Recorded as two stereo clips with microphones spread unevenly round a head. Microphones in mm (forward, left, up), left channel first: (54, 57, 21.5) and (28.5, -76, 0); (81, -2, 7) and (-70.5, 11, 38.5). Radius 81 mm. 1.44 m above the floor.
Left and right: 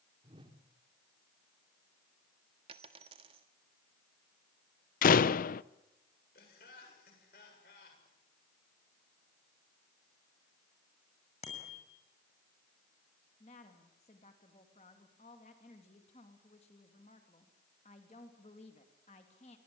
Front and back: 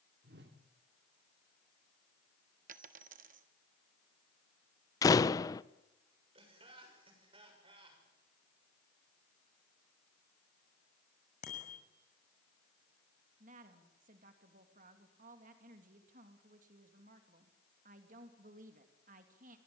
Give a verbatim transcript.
"Madam," said Doctor Bullfrog with all that energy of tone for which he was remarkable, "I don't believe it. I can't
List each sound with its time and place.
0.2 s a whoosh: 170° right, 2.5 m
2.7 s a dropped coin: 165° right, 1.4 m
5.0 s a door slam: 65° left, 0.6 m
6.3 s laughter: 120° left, 7 m
11.4 s a bicycle bell: 40° left, 6 m
13.4 s a woman speaking: 135° left, 3 m